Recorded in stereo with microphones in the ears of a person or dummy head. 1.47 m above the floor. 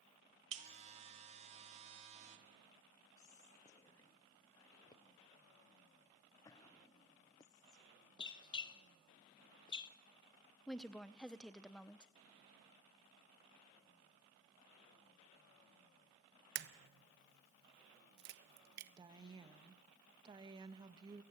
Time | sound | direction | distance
0.5 | a buzzer | 35° right (ahead or behind) | 2 m
3.2 | whispering | 25° left (ahead or behind) | 0.6 m
8.2 | a squeak | 25° left (ahead or behind) | 0.6 m
10.7 | a woman speaking | centre (ahead or behind) | 0.7 m
16.6 | a crack | 60° right (ahead or behind) | 1.1 m
19.0 | a woman speaking | 20° right (ahead or behind) | 1.5 m